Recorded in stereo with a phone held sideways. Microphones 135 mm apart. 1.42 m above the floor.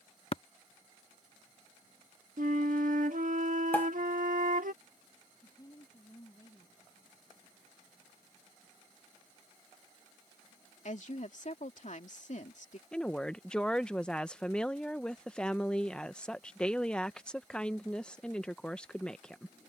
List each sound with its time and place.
0.3 s tapping: 50° left (ahead or behind)
2.4 s a flute: 75° right (ahead or behind)
3.7 s a pop: 15° left (ahead or behind)
5.4 s a woman speaking: 30° left (ahead or behind)
10.8 s a woman speaking: 65° left (ahead or behind)
12.9 s a woman speaking: 5° left (ahead or behind)